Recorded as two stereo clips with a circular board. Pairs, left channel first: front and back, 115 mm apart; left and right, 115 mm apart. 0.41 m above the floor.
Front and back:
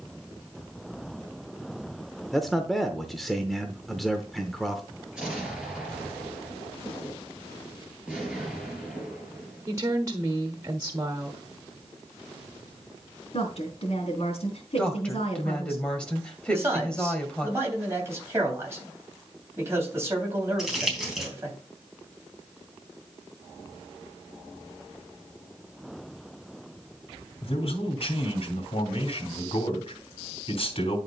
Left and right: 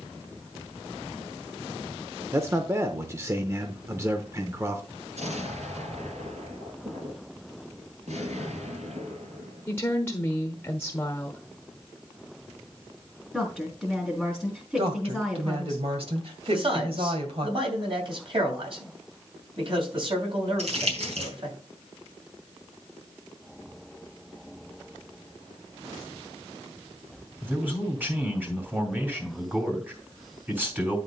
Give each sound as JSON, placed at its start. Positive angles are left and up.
{"t": 2.3, "sound": "a man speaking", "azimuth_deg": -85, "distance_m": 0.8}
{"t": 5.1, "sound": "an explosion", "azimuth_deg": -100, "distance_m": 3.5}
{"t": 9.7, "sound": "a woman speaking", "azimuth_deg": 145, "distance_m": 1.2}
{"t": 13.3, "sound": "a woman speaking", "azimuth_deg": 0, "distance_m": 3.0}
{"t": 14.8, "sound": "a woman speaking", "azimuth_deg": -80, "distance_m": 1.9}
{"t": 16.5, "sound": "a man speaking", "azimuth_deg": -120, "distance_m": 3.0}
{"t": 20.6, "sound": "crumpling", "azimuth_deg": -95, "distance_m": 3.5}
{"t": 27.4, "sound": "a man speaking", "azimuth_deg": -20, "distance_m": 3.0}